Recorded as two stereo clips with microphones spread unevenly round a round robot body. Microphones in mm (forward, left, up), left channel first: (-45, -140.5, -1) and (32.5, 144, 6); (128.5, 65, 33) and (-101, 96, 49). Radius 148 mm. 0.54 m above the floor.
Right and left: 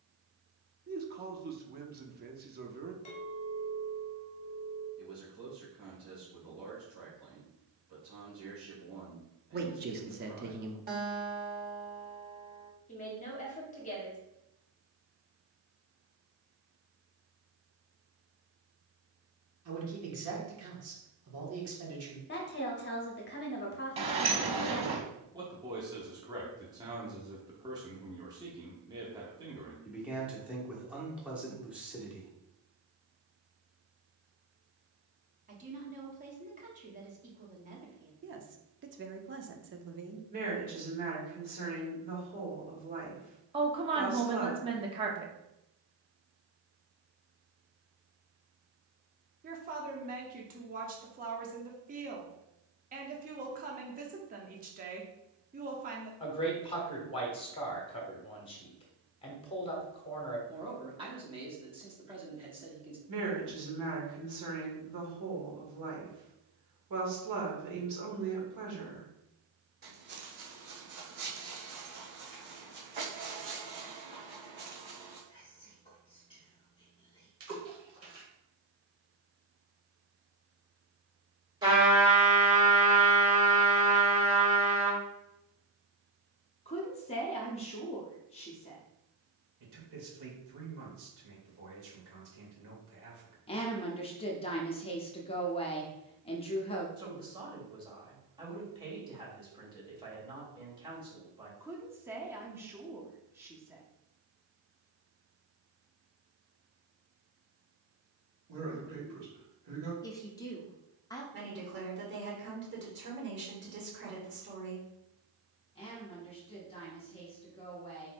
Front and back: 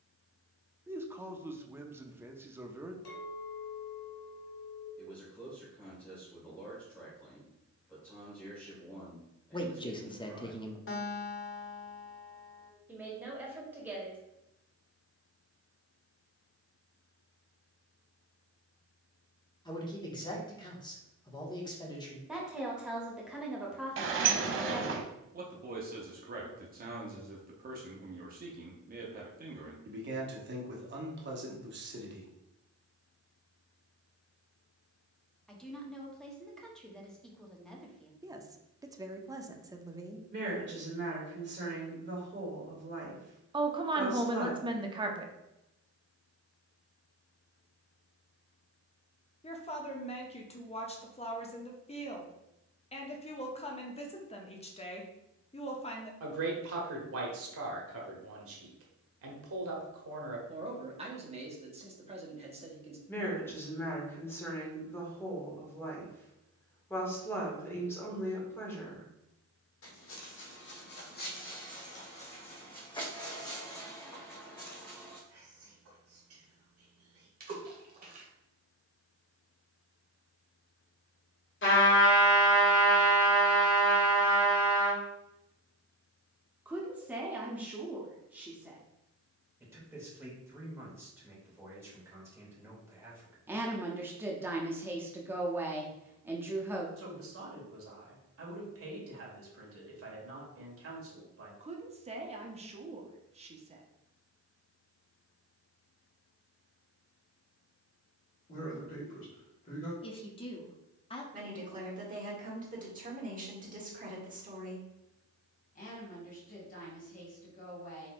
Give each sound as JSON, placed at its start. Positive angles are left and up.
{"t": 0.9, "sound": "a man speaking", "azimuth_deg": 95, "distance_m": 0.7}
{"t": 3.0, "sound": "a clink", "azimuth_deg": -40, "distance_m": 1.4}
{"t": 5.0, "sound": "a man speaking", "azimuth_deg": 75, "distance_m": 1.9}
{"t": 9.5, "sound": "a man speaking", "azimuth_deg": 40, "distance_m": 0.7}
{"t": 10.9, "sound": "a guitar", "azimuth_deg": 15, "distance_m": 1.4}
{"t": 12.9, "sound": "a woman speaking", "azimuth_deg": -110, "distance_m": 1.1}
{"t": 19.6, "sound": "a man speaking", "azimuth_deg": 55, "distance_m": 1.7}
{"t": 22.3, "sound": "a woman speaking", "azimuth_deg": -100, "distance_m": 0.9}
{"t": 24.0, "sound": "a sliding door", "azimuth_deg": 145, "distance_m": 0.7}
{"t": 25.3, "sound": "a man speaking", "azimuth_deg": 145, "distance_m": 1.0}
{"t": 29.9, "sound": "a man speaking", "azimuth_deg": 160, "distance_m": 1.1}
{"t": 35.5, "sound": "a woman speaking", "azimuth_deg": 65, "distance_m": 1.0}
{"t": 38.2, "sound": "a woman speaking", "azimuth_deg": 100, "distance_m": 0.7}
{"t": 40.3, "sound": "a woman speaking", "azimuth_deg": 135, "distance_m": 2.5}
{"t": 43.5, "sound": "a woman speaking", "azimuth_deg": 120, "distance_m": 0.7}
{"t": 49.4, "sound": "a woman speaking", "azimuth_deg": 30, "distance_m": 0.8}
{"t": 56.2, "sound": "a man speaking", "azimuth_deg": -175, "distance_m": 1.2}
{"t": 60.5, "sound": "a man speaking", "azimuth_deg": 130, "distance_m": 1.2}
{"t": 63.1, "sound": "a woman speaking", "azimuth_deg": 70, "distance_m": 1.9}
{"t": 69.8, "sound": "footsteps", "azimuth_deg": 15, "distance_m": 1.6}
{"t": 75.3, "sound": "whispering", "azimuth_deg": -175, "distance_m": 1.8}
{"t": 77.4, "sound": "a splash", "azimuth_deg": 120, "distance_m": 1.8}
{"t": 81.6, "sound": "a trumpet", "azimuth_deg": 0, "distance_m": 1.8}
{"t": 86.7, "sound": "a woman speaking", "azimuth_deg": -105, "distance_m": 0.8}
{"t": 89.6, "sound": "a man speaking", "azimuth_deg": 90, "distance_m": 2.5}
{"t": 93.5, "sound": "a woman speaking", "azimuth_deg": -110, "distance_m": 0.6}
{"t": 97.0, "sound": "a woman speaking", "azimuth_deg": 150, "distance_m": 1.9}
{"t": 101.6, "sound": "a woman speaking", "azimuth_deg": 150, "distance_m": 0.8}
{"t": 108.5, "sound": "a man speaking", "azimuth_deg": 40, "distance_m": 2.0}
{"t": 110.0, "sound": "a woman speaking", "azimuth_deg": -40, "distance_m": 0.7}
{"t": 111.3, "sound": "a woman speaking", "azimuth_deg": 120, "distance_m": 2.0}
{"t": 115.8, "sound": "a woman speaking", "azimuth_deg": -40, "distance_m": 1.5}